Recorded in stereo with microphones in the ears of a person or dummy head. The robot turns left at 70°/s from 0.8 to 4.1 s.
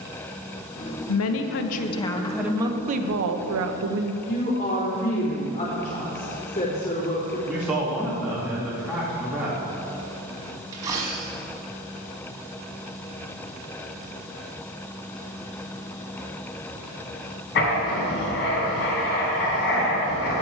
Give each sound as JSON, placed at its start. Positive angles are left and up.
{"t": 1.1, "sound": "a woman speaking", "azimuth_deg": 85, "distance_m": 0.8}
{"t": 4.2, "sound": "a woman speaking", "side_deg": 50, "distance_m": 3.5}
{"t": 7.5, "sound": "a man speaking", "side_deg": -5, "distance_m": 2.5}
{"t": 10.7, "sound": "a dropped coin", "side_deg": -20, "distance_m": 1.4}
{"t": 17.6, "sound": "writing", "side_deg": 55, "distance_m": 3.0}